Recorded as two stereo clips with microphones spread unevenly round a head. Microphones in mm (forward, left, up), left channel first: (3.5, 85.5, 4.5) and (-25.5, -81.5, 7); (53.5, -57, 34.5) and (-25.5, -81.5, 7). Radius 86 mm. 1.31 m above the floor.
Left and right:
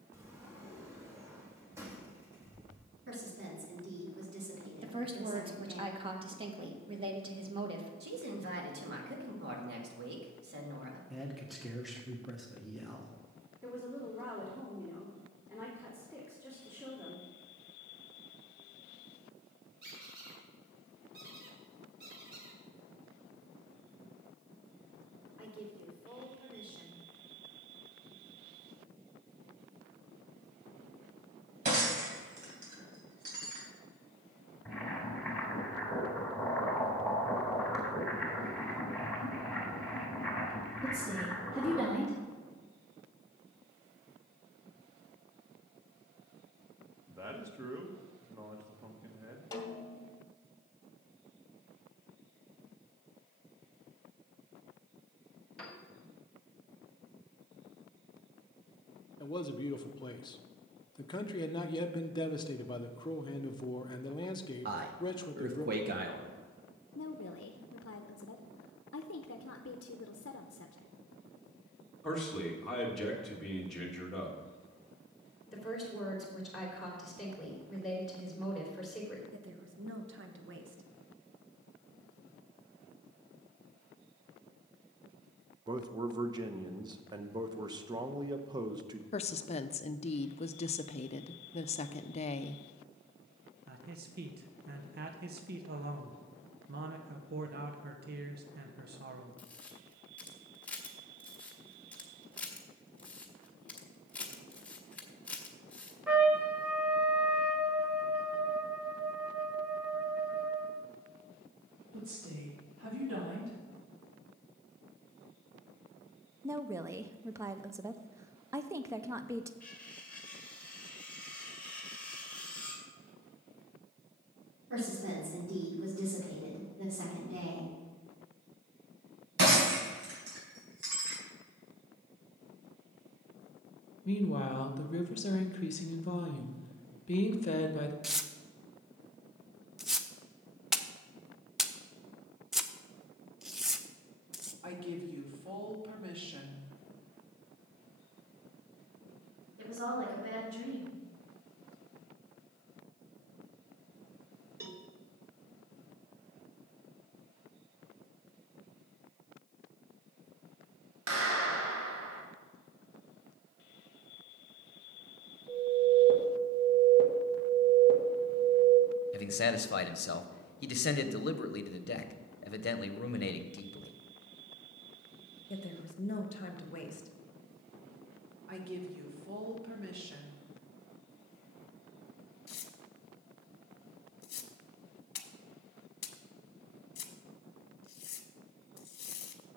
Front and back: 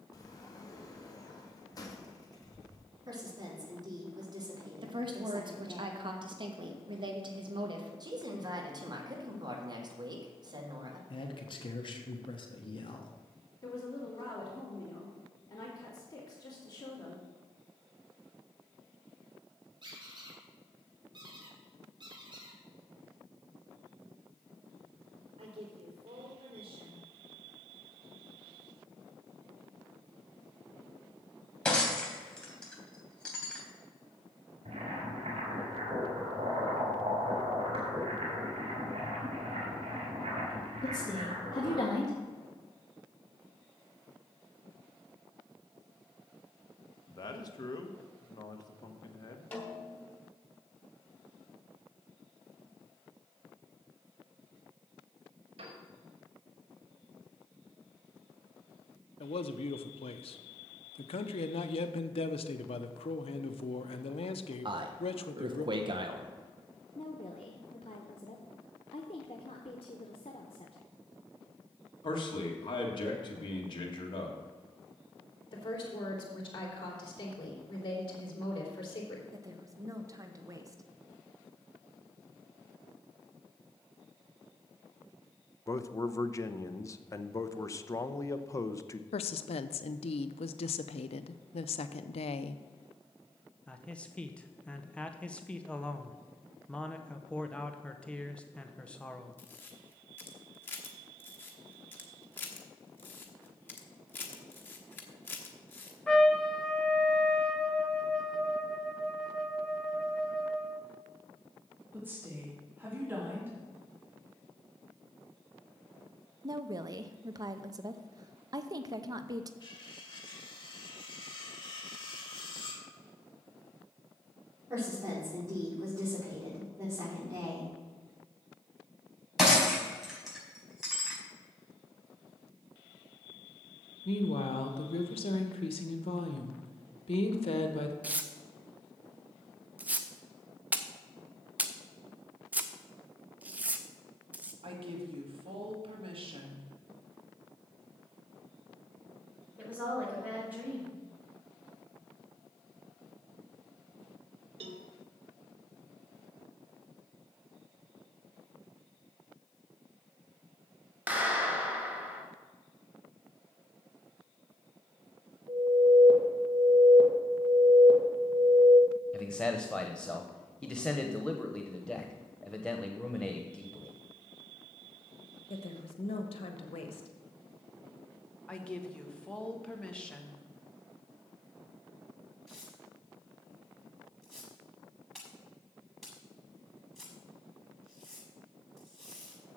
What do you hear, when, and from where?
0.1 s a sliding door: 25° right, 1.7 m
3.1 s a woman speaking: 125° right, 3.5 m
4.8 s a woman speaking: 160° right, 1.6 m
8.0 s a woman speaking: 130° right, 2 m
11.1 s a man speaking: 10° right, 1.2 m
13.6 s a woman speaking: 25° right, 2.5 m
19.8 s a squeak: 130° right, 5 m
25.4 s a woman speaking: straight behind, 3 m
31.6 s breaking glass: 55° right, 3 m
34.6 s boiling: 170° left, 3.5 m
40.8 s a woman speaking: 25° right, 2.0 m
47.1 s a man speaking: 25° right, 1.4 m
49.5 s a snare drum: 20° left, 1.1 m
55.6 s a piano: 165° left, 2 m
59.2 s a man speaking: 15° left, 0.7 m
64.7 s a man speaking: 135° right, 0.9 m
67.0 s a woman speaking: 55° left, 0.6 m
72.0 s a man speaking: 10° right, 1.6 m
75.5 s a woman speaking: 10° right, 3 m
79.3 s a woman speaking: 115° right, 1.3 m
85.7 s a man speaking: 30° right, 0.7 m
89.1 s a woman speaking: 25° left, 0.5 m
93.7 s a man speaking: 65° right, 0.9 m
99.4 s a camera shutter: straight ahead, 1.0 m
106.1 s a trumpet: 25° right, 0.9 m
111.9 s a woman speaking: 100° right, 3 m
116.4 s a woman speaking: 175° right, 0.6 m
119.6 s cutlery clinking: straight ahead, 2 m
124.7 s a woman speaking: 110° right, 4.5 m
129.4 s breaking glass: 75° right, 4.5 m
134.1 s a woman speaking: 25° left, 1.0 m
138.0 s tearing paper: 170° left, 0.6 m
144.6 s a woman speaking: 160° right, 1.9 m
149.6 s a woman speaking: 90° right, 5 m
154.6 s a cowbell: 175° right, 0.8 m
161.1 s a clap: 90° right, 2.0 m
165.5 s an alarm: 160° right, 1.7 m
169.1 s a man speaking: 105° left, 0.8 m
175.5 s a woman speaking: 30° left, 1.1 m
178.5 s a woman speaking: 65° right, 1.7 m
182.5 s tearing paper: 90° left, 1.0 m